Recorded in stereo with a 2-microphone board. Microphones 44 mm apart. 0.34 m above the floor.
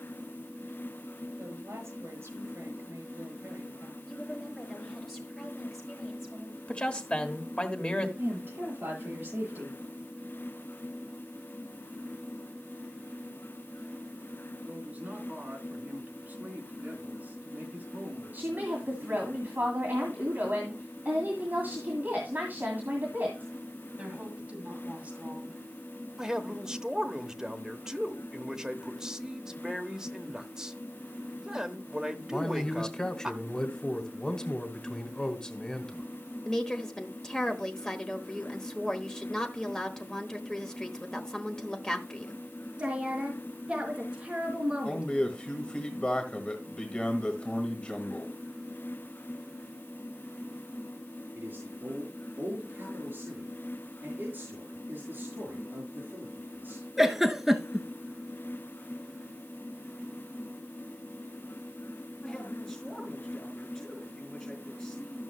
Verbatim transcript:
The last words from Frank made Will very proud. You will remember that we had a surprising experience when we... But just then, by the mirror... I am terrified for your safety. Though it was not hard for him to persuade the devils to make his home. She may have the throne and father and Udo and, and anything else she can get, and I shan't mind a bit. Their hope did not last long. I have little storerooms down there, too, in which I put seeds, berries, and nuts. Then, when I do Finally, wake he was up, captured and led forth once more between Oates and Anton. The Major has been terribly excited over you and swore you should not be allowed to wander through the streets without someone to look after you. Diana, that was a terrible moment. Only a few feet back of it began the thorny jungle. It is the old, old capital city, and its story is the story of the Philippines.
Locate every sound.
1.4 s a woman speaking: 60° right (ahead or behind), 6 m
4.1 s a woman speaking: centre (ahead or behind), 5 m
6.7 s a woman speaking: 25° left (ahead or behind), 1.3 m
8.2 s a woman speaking: 45° right (ahead or behind), 7.5 m
14.7 s a man speaking: 35° right (ahead or behind), 3.5 m
18.3 s a woman speaking: 40° right (ahead or behind), 2 m
24.0 s a woman speaking: 30° right (ahead or behind), 2.5 m
26.2 s a man speaking: 15° right (ahead or behind), 0.8 m
32.3 s a man speaking: 15° left (ahead or behind), 1.4 m
36.5 s a woman speaking: 15° left (ahead or behind), 1.3 m
42.8 s a woman speaking: 20° right (ahead or behind), 3.5 m
44.9 s a man speaking: 25° left (ahead or behind), 1.5 m
51.3 s a man speaking: 35° right (ahead or behind), 4.5 m
57.0 s a giggle: 5° right (ahead or behind), 1.1 m
62.2 s a man speaking: 20° left (ahead or behind), 5 m